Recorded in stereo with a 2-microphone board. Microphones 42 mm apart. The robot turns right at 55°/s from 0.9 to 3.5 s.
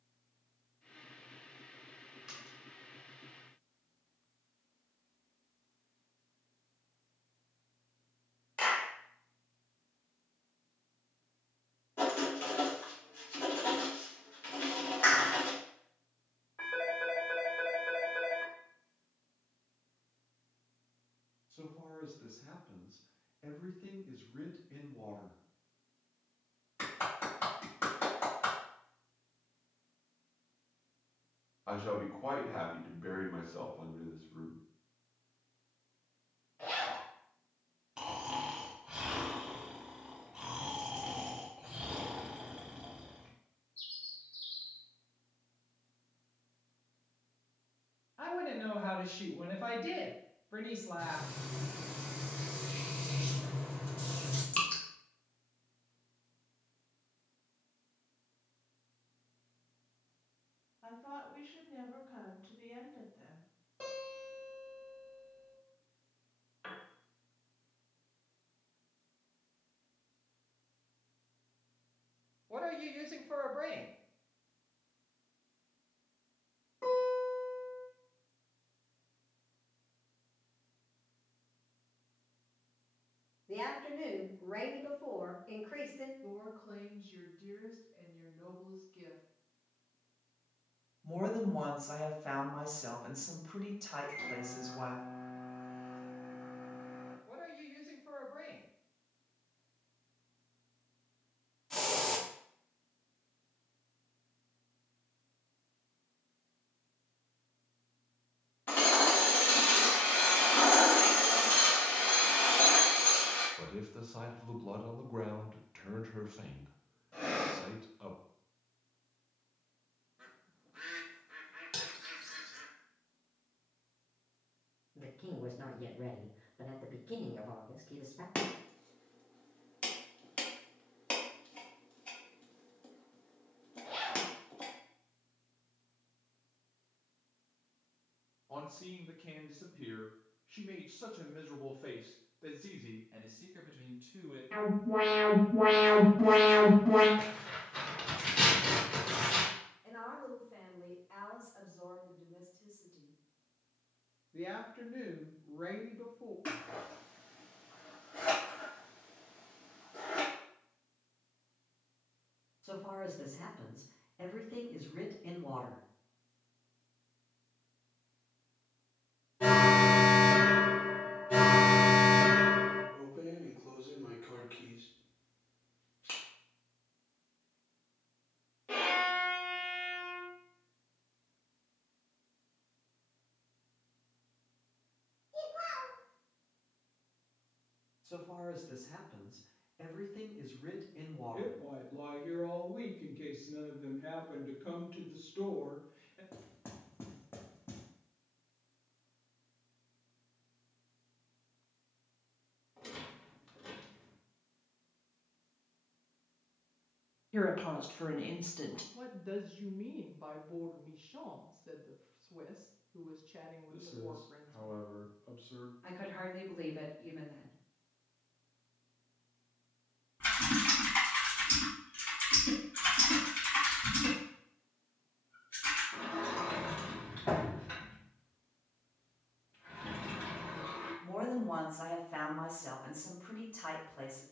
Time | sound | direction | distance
2.3 | a splash | 15° right (ahead or behind) | 0.8 m
8.6 | a clap | 25° left (ahead or behind) | 1.0 m
12.0 | writing | 70° left (ahead or behind) | 1.1 m
15.0 | a clap | 60° left (ahead or behind) | 0.7 m
16.6 | a phone ringing | 70° left (ahead or behind) | 1.9 m
21.5 | a man speaking | 75° left (ahead or behind) | 1.5 m
26.8 | a clap | 80° left | 1.9 m
31.7 | a man speaking | 35° left (ahead or behind) | 1.1 m
36.6 | a zipper | 65° left (ahead or behind) | 1.4 m
38.0 | snoring | 20° right (ahead or behind) | 0.7 m
43.8 | a bird | 35° left (ahead or behind) | 0.8 m
48.2 | a woman speaking | 70° left (ahead or behind) | 0.9 m
51.0 | frying | 75° left (ahead or behind) | 1.3 m
54.5 | dripping | 35° left (ahead or behind) | 0.6 m
60.8 | a woman speaking | 60° left (ahead or behind) | 1.1 m
63.8 | a guitar | 40° left (ahead or behind) | 1.6 m
66.6 | a piano | 10° left (ahead or behind) | 0.8 m
72.5 | a woman speaking | 25° right (ahead or behind) | 0.5 m
76.8 | a guitar | 70° left (ahead or behind) | 1.4 m
83.5 | a woman speaking | 50° left (ahead or behind) | 1.3 m
86.2 | a woman speaking | 55° left (ahead or behind) | 1.5 m
91.0 | a woman speaking | 5° left (ahead or behind) | 0.9 m
94.1 | a microwave | 45° left (ahead or behind) | 1.6 m
97.3 | a woman speaking | 35° left (ahead or behind) | 1.0 m
101.7 | a hiss | 10° left (ahead or behind) | 0.5 m
108.7 | hammering | 65° left (ahead or behind) | 1.0 m
113.6 | a man speaking | 15° right (ahead or behind) | 0.5 m
117.1 | breathing | 35° left (ahead or behind) | 1.1 m
120.2 | a bird | 20° right (ahead or behind) | 0.6 m
121.7 | cutlery clinking | 5° left (ahead or behind) | 1.0 m
125.0 | a man speaking | 60° left (ahead or behind) | 1.7 m
128.3 | chopping | 35° left (ahead or behind) | 0.6 m
133.8 | a zipper | 20° left (ahead or behind) | 0.9 m
138.5 | a man speaking | 25° left (ahead or behind) | 0.5 m
143.1 | a man speaking | 55° right (ahead or behind) | 0.7 m
144.5 | an alarm | centre (ahead or behind) | 1.3 m
147.2 | tearing paper | 25° left (ahead or behind) | 1.0 m
149.8 | a woman speaking | 70° left (ahead or behind) | 1.7 m
154.3 | a woman speaking | 50° left (ahead or behind) | 0.7 m
156.4 | scissors | 45° left (ahead or behind) | 1.9 m
162.6 | a man speaking | 65° left (ahead or behind) | 1.4 m
169.4 | an alarm | 35° left (ahead or behind) | 1.5 m
172.9 | keys jangling | 80° left | 1.2 m
178.7 | a violin | 50° left (ahead or behind) | 1.3 m
185.3 | a child speaking | 40° left (ahead or behind) | 1.2 m
188.0 | a man speaking | 70° left (ahead or behind) | 1.8 m
191.3 | a woman speaking | 80° left | 1.6 m
196.3 | knocking | 70° left (ahead or behind) | 0.7 m
202.8 | a rattle | 10° left (ahead or behind) | 1.0 m
207.3 | a woman speaking | 40° left (ahead or behind) | 0.5 m
208.9 | a woman speaking | 20° right (ahead or behind) | 0.7 m
213.7 | a man speaking | 60° left (ahead or behind) | 0.8 m
215.8 | a woman speaking | 75° left (ahead or behind) | 1.2 m
220.2 | typing on a keyboard | 55° left (ahead or behind) | 1.7 m
225.9 | a sliding door | 65° left (ahead or behind) | 1.7 m
231.0 | a woman speaking | 55° left (ahead or behind) | 1.3 m